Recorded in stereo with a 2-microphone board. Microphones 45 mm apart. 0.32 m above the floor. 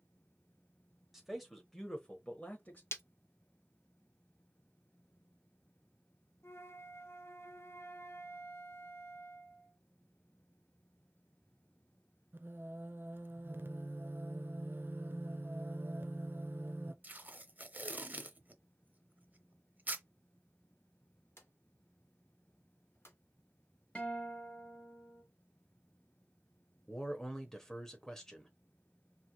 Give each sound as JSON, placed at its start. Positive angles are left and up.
{"t": 1.1, "sound": "a man speaking", "side_deg": -10, "distance_m": 1.2}
{"t": 2.9, "sound": "breaking glass", "side_deg": 65, "distance_m": 0.8}
{"t": 6.4, "sound": "a flute", "side_deg": 70, "distance_m": 0.6}
{"t": 12.3, "sound": "singing", "side_deg": -50, "distance_m": 0.6}
{"t": 17.0, "sound": "tape being pulled", "side_deg": -40, "distance_m": 0.6}
{"t": 21.4, "sound": "a drawer", "side_deg": 65, "distance_m": 1.6}
{"t": 23.9, "sound": "a guitar", "side_deg": 25, "distance_m": 1.3}
{"t": 26.9, "sound": "a man speaking", "side_deg": 10, "distance_m": 0.9}